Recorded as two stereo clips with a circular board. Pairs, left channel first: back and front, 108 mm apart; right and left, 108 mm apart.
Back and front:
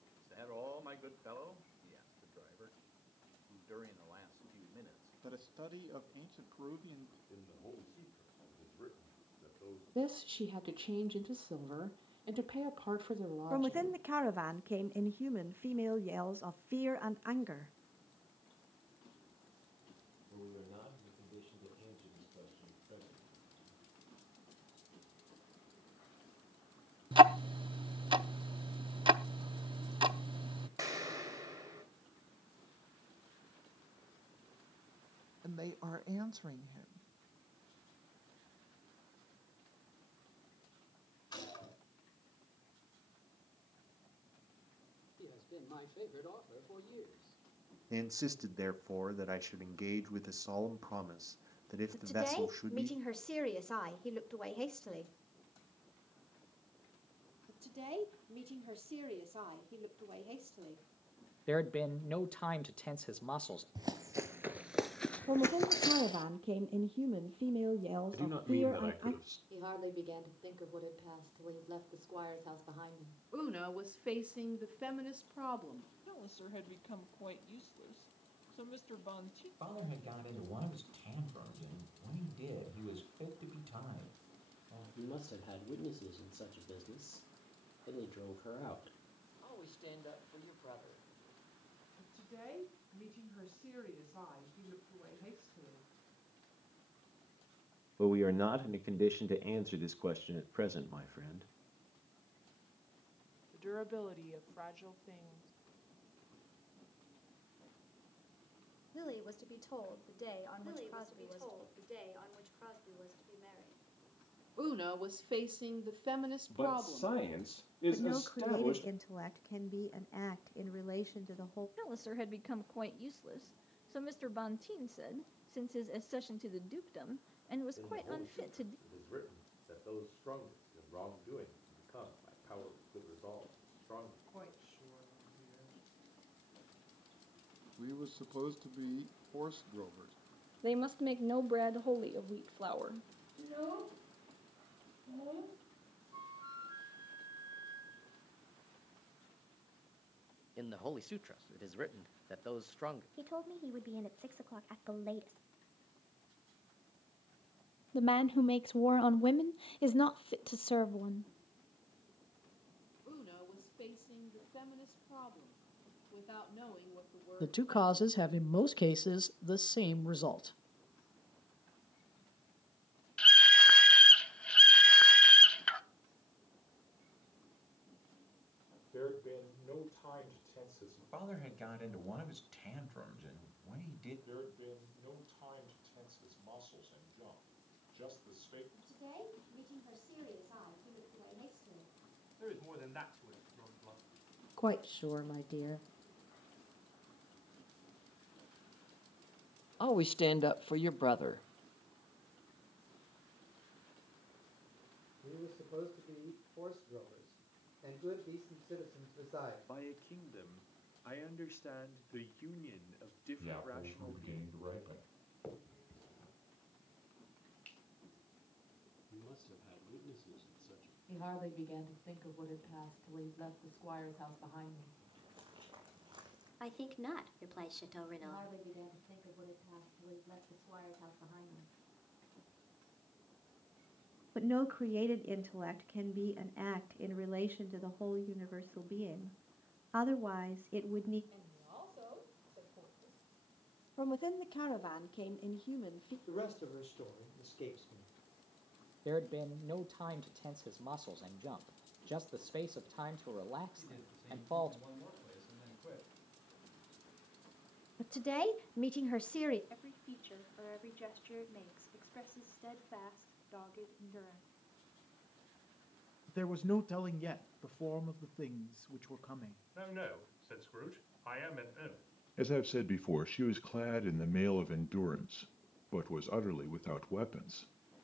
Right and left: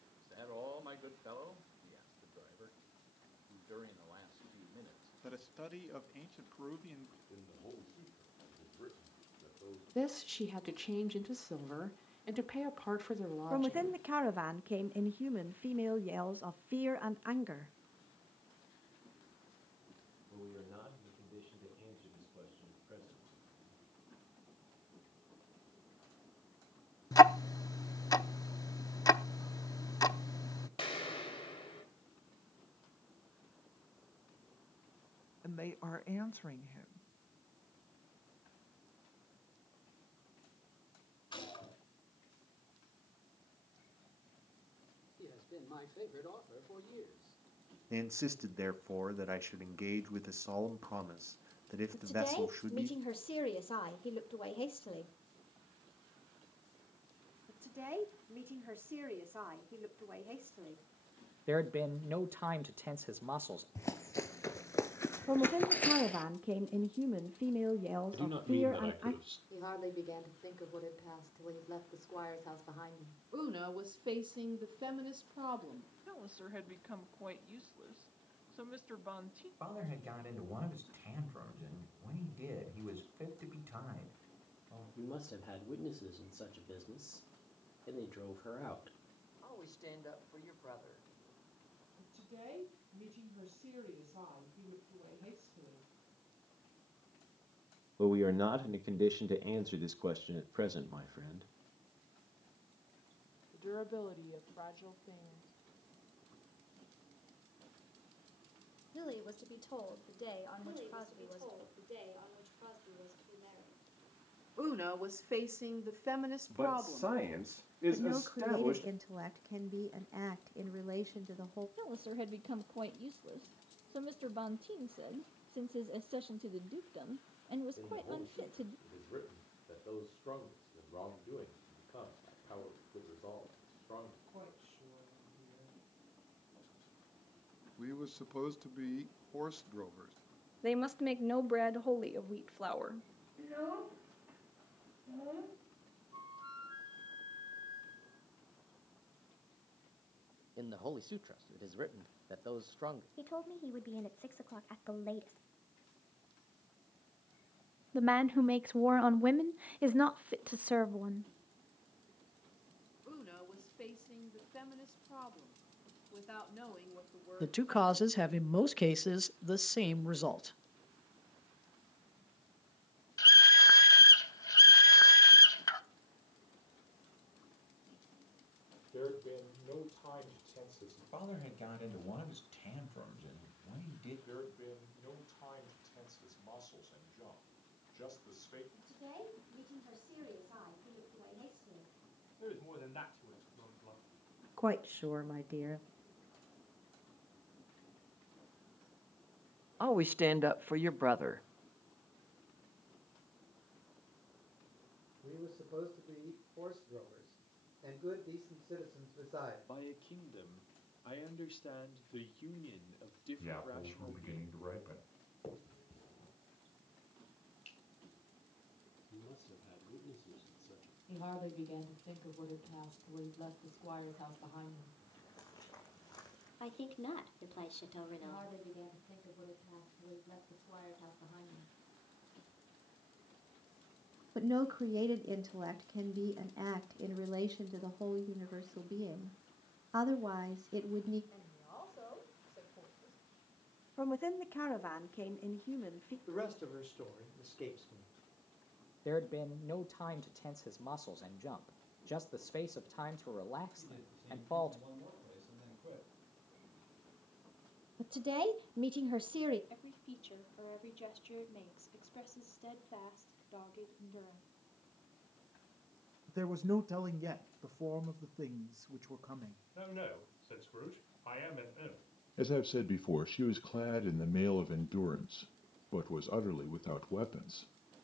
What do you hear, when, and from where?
0.2 s a man speaking: 55° left, 1.5 m
5.2 s a man speaking: 5° left, 1.0 m
7.3 s a man speaking: 120° right, 2.5 m
9.9 s a woman speaking: 5° left, 1.4 m
13.5 s a woman speaking: 40° left, 0.7 m
20.3 s a man speaking: 35° left, 6 m
27.1 s ticking: 35° right, 0.5 m
30.8 s an explosion: 55° right, 3 m
35.4 s a woman speaking: 25° right, 0.6 m
41.3 s a gunshot: 130° right, 7 m
45.2 s a man speaking: 140° right, 2.5 m
47.9 s a man speaking: 40° left, 0.9 m
51.9 s a woman speaking: 95° right, 1.6 m
57.5 s a woman speaking: 20° left, 1.9 m
61.5 s a man speaking: 115° left, 0.6 m
63.8 s running footsteps: 35° right, 1.2 m; by 66.2 s 165° right, 1.2 m
65.3 s a woman speaking: 15° left, 0.8 m
68.1 s a man speaking: 55° left, 2.0 m
69.5 s a woman speaking: 35° right, 2.5 m
73.3 s a woman speaking: 75° left, 1.2 m
76.1 s a woman speaking: 165° left, 1.1 m
79.6 s a man speaking: 20° left, 3 m
85.0 s a man speaking: 150° right, 1.7 m
89.4 s a woman speaking: 145° right, 2.5 m
92.0 s a woman speaking: 80° left, 9 m
98.0 s a man speaking: 55° left, 0.7 m
103.5 s a woman speaking: 90° right, 1.2 m
108.9 s a woman speaking: 130° right, 1.7 m
110.6 s a woman speaking: 80° left, 3 m
114.6 s a woman speaking: 30° left, 1.5 m
116.5 s a man speaking: 155° left, 1.4 m
117.9 s a woman speaking: 135° left, 0.7 m
121.8 s a woman speaking: 90° left, 0.5 m
127.8 s a man speaking: 110° right, 2.5 m
134.3 s a woman speaking: 85° left, 6 m
137.8 s a man speaking: 5° left, 0.9 m
140.6 s a woman speaking: 5° left, 0.9 m
143.4 s a child speaking: 20° left, 1.3 m
146.1 s a flute: 45° left, 3.5 m
150.6 s a man speaking: 85° left, 0.5 m
153.2 s a woman speaking: 45° right, 0.9 m
157.9 s a woman speaking: 165° left, 0.5 m
163.1 s a woman speaking: 170° right, 1.3 m
167.4 s a man speaking: 175° right, 0.6 m
173.2 s a scream: 105° right, 1.0 m
178.9 s a man speaking: 120° right, 3 m
181.1 s a man speaking: 90° right, 4 m
184.2 s a man speaking: 35° right, 5.5 m
188.7 s a woman speaking: 45° left, 7 m
192.4 s a man speaking: 80° right, 5.5 m
194.6 s a woman speaking: 155° left, 0.8 m
199.8 s a woman speaking: 160° left, 0.5 m
205.2 s a man speaking: 50° left, 3 m
209.7 s a man speaking: 115° right, 1.4 m
213.4 s a man speaking: 30° right, 4.5 m
215.4 s a finger snap: 105° right, 3.5 m
219.1 s a man speaking: 100° right, 7.5 m
221.1 s a woman speaking: 105° right, 5.5 m
225.0 s footsteps: 40° right, 3 m; by 226.5 s 45° right, 2 m
226.6 s a woman speaking: 90° right, 2.0 m
228.2 s a woman speaking: 65° right, 7 m
234.3 s a woman speaking: 60° left, 1.0 m
241.3 s a woman speaking: 30° right, 4 m
244.0 s a woman speaking: 155° right, 1.3 m
246.3 s a man speaking: 165° right, 2 m
249.1 s a man speaking: 35° right, 0.7 m
253.8 s a man speaking: 95° left, 7.5 m
258.0 s a woman speaking: 105° left, 1.0 m
259.7 s a woman speaking: 110° right, 1.9 m
266.3 s a man speaking: 110° left, 0.7 m
269.8 s a man speaking: 85° right, 4 m
272.4 s a man speaking: 105° right, 0.6 m